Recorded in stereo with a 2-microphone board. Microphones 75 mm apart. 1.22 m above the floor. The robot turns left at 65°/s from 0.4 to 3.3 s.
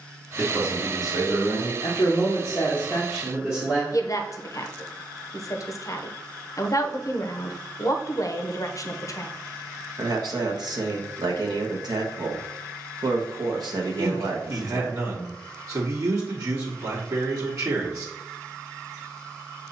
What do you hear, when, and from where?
0.4 s a man speaking: 150° left, 2.5 m; by 1.7 s 65° left, 2.5 m
1.8 s a man speaking: 80° left, 1.0 m; by 3.8 s 15° right, 1.0 m
3.9 s a woman speaking: 45° left (ahead or behind), 0.6 m
10.0 s a man speaking: 65° right (ahead or behind), 1.1 m
14.0 s a man speaking: 45° right (ahead or behind), 1.6 m